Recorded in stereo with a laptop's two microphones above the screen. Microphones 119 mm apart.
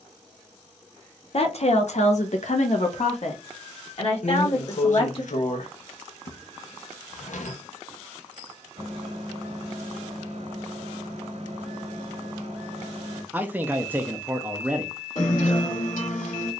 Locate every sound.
1.3 s a woman speaking: 50° left (ahead or behind), 0.9 m; by 5.2 s 45° left (ahead or behind), 2 m
4.2 s a drawer: 70° left (ahead or behind), 0.7 m
8.8 s a microwave: 65° right (ahead or behind), 1.3 m
13.3 s a man speaking: 15° right (ahead or behind), 0.6 m
15.2 s a guitar: 85° left, 2 m